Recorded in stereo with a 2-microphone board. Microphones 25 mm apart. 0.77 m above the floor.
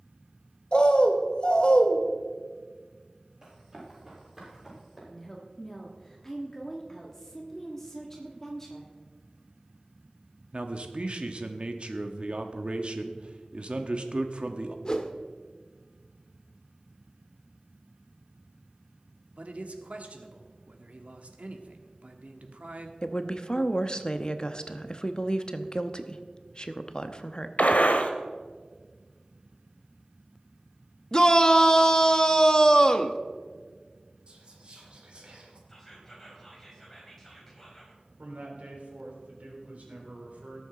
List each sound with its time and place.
0.7 s a bird: 40° left (ahead or behind), 1.3 m
3.4 s running footsteps: 15° right (ahead or behind), 5.5 m; by 5.0 s 10° right (ahead or behind), 6.5 m
5.1 s a woman speaking: 15° left (ahead or behind), 1.4 m
10.5 s a man speaking: 45° right (ahead or behind), 1.1 m
14.8 s a whoosh: 30° left (ahead or behind), 0.9 m
19.4 s a man speaking: 60° right (ahead or behind), 1.3 m
23.0 s a woman speaking: 35° left (ahead or behind), 0.7 m
27.6 s a gunshot: 70° left (ahead or behind), 1.0 m
31.1 s a shout: 30° left (ahead or behind), 0.8 m
34.3 s whispering: 45° right (ahead or behind), 3 m
35.7 s whispering: 10° left (ahead or behind), 4.5 m
38.2 s a man speaking: 70° right (ahead or behind), 3 m